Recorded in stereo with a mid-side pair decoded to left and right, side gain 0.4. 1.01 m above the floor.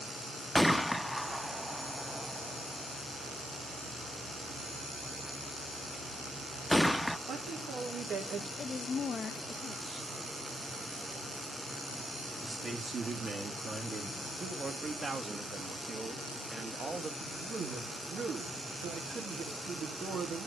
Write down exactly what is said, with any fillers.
It is more attached. Space-suited men climbed in, two or three thousand of them were killed, and all the crew were through, so I couldn't get through the door of the room.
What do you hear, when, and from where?
0.6 s a gunshot: 10° left, 0.9 m
7.3 s a woman speaking: 65° right, 2.5 m
8.6 s a woman speaking: 50° left, 0.6 m
12.4 s a man speaking: 55° right, 2 m
14.4 s a man speaking: 40° right, 1.3 m
17.2 s a man speaking: 65° right, 2.5 m